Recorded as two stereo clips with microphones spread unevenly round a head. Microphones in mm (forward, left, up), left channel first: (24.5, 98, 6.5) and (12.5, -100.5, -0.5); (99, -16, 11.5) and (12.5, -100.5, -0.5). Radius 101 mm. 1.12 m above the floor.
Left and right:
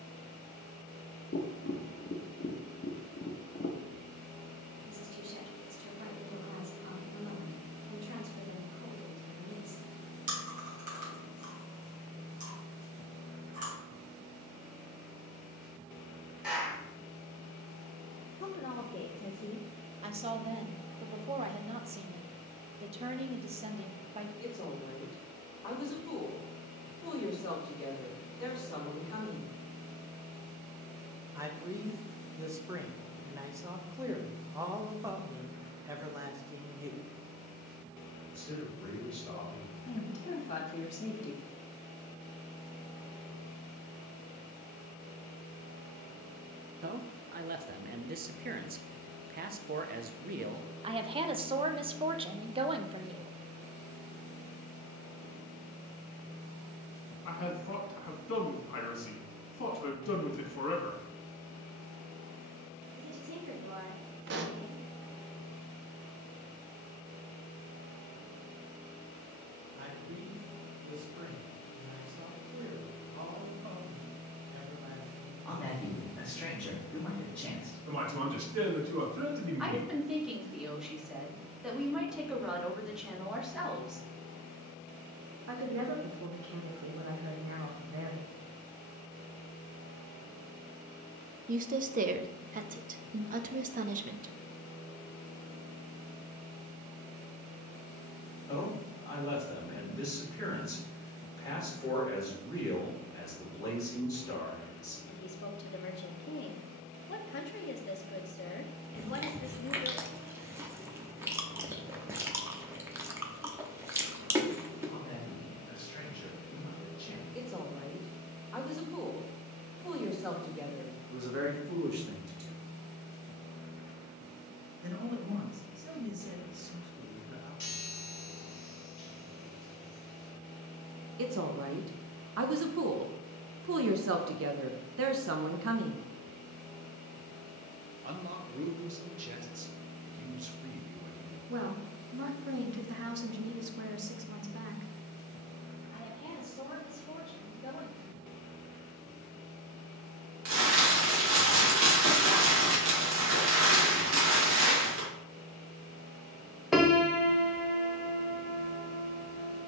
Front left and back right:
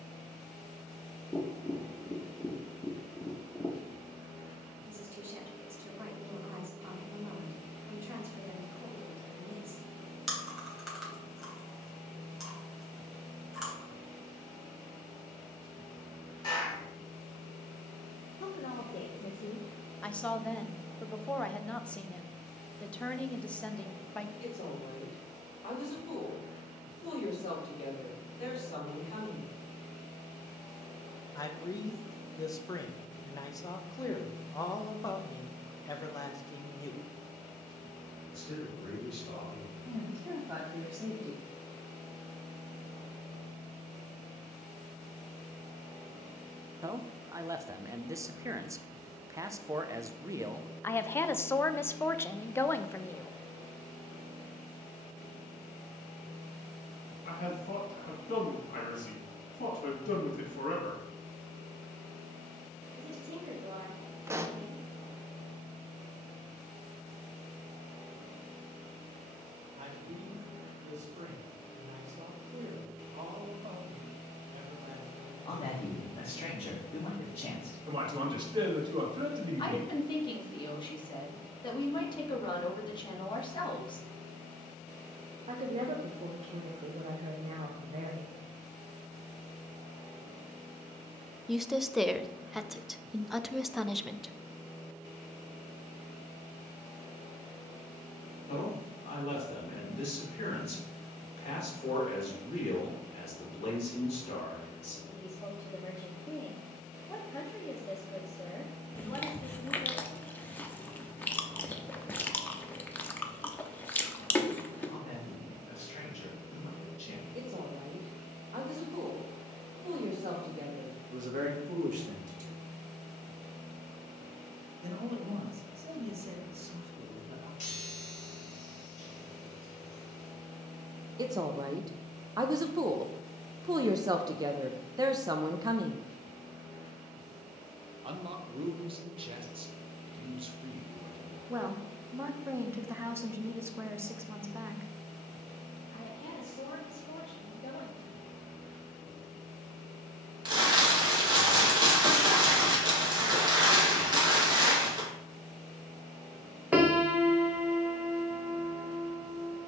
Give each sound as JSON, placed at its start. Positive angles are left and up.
{"t": 1.3, "sound": "tapping", "azimuth_deg": 120, "distance_m": 0.8}
{"t": 4.8, "sound": "a woman speaking", "azimuth_deg": -65, "distance_m": 3.0}
{"t": 10.3, "sound": "chewing", "azimuth_deg": -45, "distance_m": 3.0}
{"t": 16.4, "sound": "a clap", "azimuth_deg": -10, "distance_m": 3.0}
{"t": 18.4, "sound": "a woman speaking", "azimuth_deg": 30, "distance_m": 0.7}
{"t": 20.0, "sound": "a woman speaking", "azimuth_deg": -40, "distance_m": 0.7}
{"t": 24.4, "sound": "a woman speaking", "azimuth_deg": 20, "distance_m": 3.0}
{"t": 31.3, "sound": "a man speaking", "azimuth_deg": -20, "distance_m": 1.0}
{"t": 38.3, "sound": "a man speaking", "azimuth_deg": 5, "distance_m": 3.0}
{"t": 39.9, "sound": "a woman speaking", "azimuth_deg": 145, "distance_m": 1.6}
{"t": 46.8, "sound": "a man speaking", "azimuth_deg": -90, "distance_m": 0.5}
{"t": 50.8, "sound": "a woman speaking", "azimuth_deg": -30, "distance_m": 0.5}
{"t": 57.2, "sound": "a man speaking", "azimuth_deg": 70, "distance_m": 1.8}
{"t": 63.0, "sound": "a woman speaking", "azimuth_deg": -105, "distance_m": 1.7}
{"t": 64.3, "sound": "a pop", "azimuth_deg": -70, "distance_m": 0.6}
{"t": 69.7, "sound": "a man speaking", "azimuth_deg": -120, "distance_m": 1.6}
{"t": 75.5, "sound": "a man speaking", "azimuth_deg": 5, "distance_m": 1.9}
{"t": 77.9, "sound": "a man speaking", "azimuth_deg": -90, "distance_m": 2.5}
{"t": 79.6, "sound": "a woman speaking", "azimuth_deg": -5, "distance_m": 1.6}
{"t": 85.5, "sound": "a woman speaking", "azimuth_deg": -110, "distance_m": 0.8}
{"t": 91.5, "sound": "a woman speaking", "azimuth_deg": -50, "distance_m": 0.5}
{"t": 98.5, "sound": "a man speaking", "azimuth_deg": 15, "distance_m": 3.0}
{"t": 105.1, "sound": "a woman speaking", "azimuth_deg": 120, "distance_m": 1.0}
{"t": 109.0, "sound": "chewing", "azimuth_deg": -20, "distance_m": 0.7}
{"t": 114.9, "sound": "a man speaking", "azimuth_deg": 20, "distance_m": 1.7}
{"t": 117.3, "sound": "a woman speaking", "azimuth_deg": 180, "distance_m": 1.4}
{"t": 121.1, "sound": "a man speaking", "azimuth_deg": -135, "distance_m": 1.1}
{"t": 124.8, "sound": "a man speaking", "azimuth_deg": -120, "distance_m": 1.3}
{"t": 127.6, "sound": "a chime", "azimuth_deg": 20, "distance_m": 3.0}
{"t": 131.2, "sound": "a woman speaking", "azimuth_deg": -75, "distance_m": 0.6}
{"t": 138.0, "sound": "a man speaking", "azimuth_deg": -130, "distance_m": 0.8}
{"t": 141.5, "sound": "a woman speaking", "azimuth_deg": -70, "distance_m": 0.9}
{"t": 145.9, "sound": "a woman speaking", "azimuth_deg": 30, "distance_m": 2.5}
{"t": 150.4, "sound": "crumpling", "azimuth_deg": -90, "distance_m": 1.9}
{"t": 156.7, "sound": "a piano", "azimuth_deg": -175, "distance_m": 0.7}